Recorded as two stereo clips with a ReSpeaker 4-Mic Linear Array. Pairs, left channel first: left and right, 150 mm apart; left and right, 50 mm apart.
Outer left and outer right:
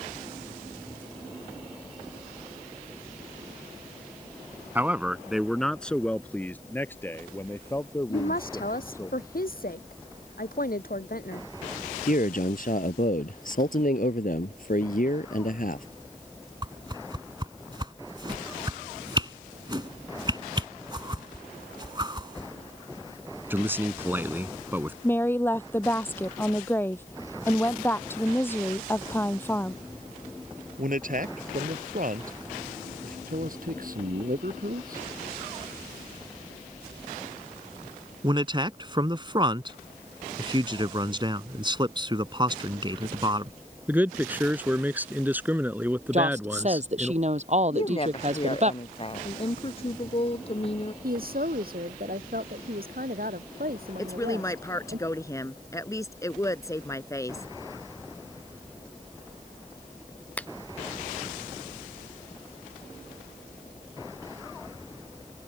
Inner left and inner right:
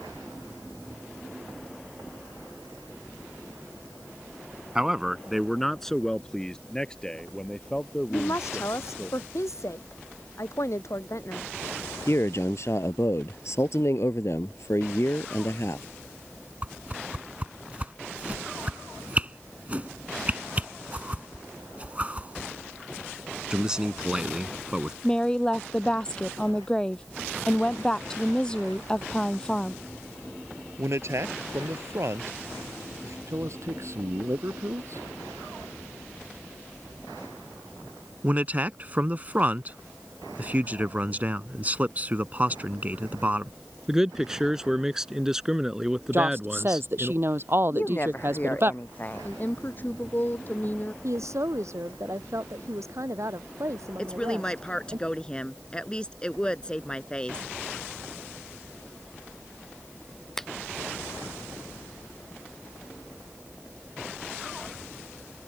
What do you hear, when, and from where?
4.8 s a man speaking: 15° right (ahead or behind); by 9.1 s 20° left (ahead or behind)
8.1 s a woman speaking: 75° left (ahead or behind)
12.1 s a man speaking: 65° left (ahead or behind)
16.6 s a whoosh: 30° right (ahead or behind)
23.5 s a man speaking: 15° right (ahead or behind)
25.0 s a woman speaking: 15° left (ahead or behind)
30.8 s a man speaking: 65° right (ahead or behind)
33.3 s a man speaking: 65° right (ahead or behind)
38.2 s a man speaking: 30° right (ahead or behind)
43.9 s a man speaking: 10° right (ahead or behind)
46.1 s a woman speaking: 50° right (ahead or behind)
47.7 s a woman speaking: 40° left (ahead or behind)
49.2 s a woman speaking: 40° left (ahead or behind)
51.0 s a woman speaking: 75° right (ahead or behind)
54.0 s a woman speaking: 20° left (ahead or behind)
60.4 s a finger snap: 10° left (ahead or behind)